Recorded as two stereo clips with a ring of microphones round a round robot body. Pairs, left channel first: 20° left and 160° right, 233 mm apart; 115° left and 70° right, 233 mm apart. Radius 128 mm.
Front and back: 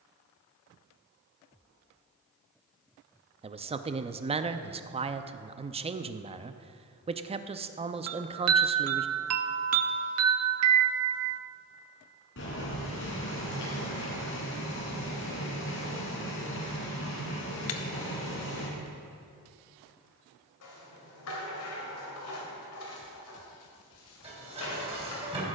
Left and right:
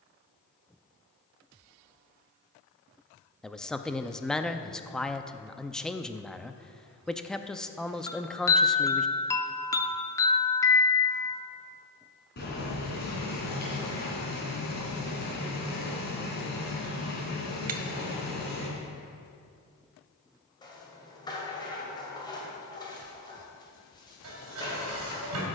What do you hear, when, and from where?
3.4 s a man speaking: 165° right, 0.5 m
8.1 s a chime: 170° right, 0.7 m
12.4 s boiling: 65° left, 3 m
17.7 s breaking glass: 10° right, 0.7 m
20.6 s a rattle: 40° left, 2.5 m
24.2 s dishes clattering: 90° right, 3 m